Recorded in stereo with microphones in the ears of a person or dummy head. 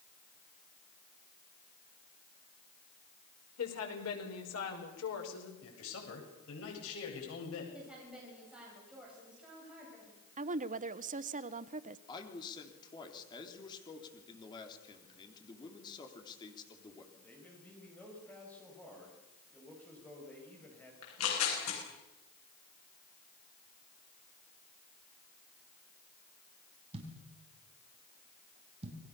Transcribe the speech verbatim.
His having been in the asylum of Jorce is a... After supper, the knight had shared his own bed. His having been in the asylum of Jorce is a strong card for him. I wonder whether it was so settled on purpose. I was sent twice, as your spokesman in the last campaign, to the women's suffrage states of the West. They've been beating those paths so hard, it looks as though they even had...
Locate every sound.
3.6 s a woman speaking: 85° left, 5.5 m
5.6 s a man speaking: 80° left, 9 m
7.7 s a woman speaking: 5° right (ahead or behind), 9 m
10.4 s a woman speaking: 40° right (ahead or behind), 1.1 m
12.1 s a man speaking: 25° left (ahead or behind), 3.5 m
17.1 s a man speaking: 10° left (ahead or behind), 6 m
21.0 s tearing paper: 85° left, 9.5 m
26.9 s a thud: 30° right (ahead or behind), 5 m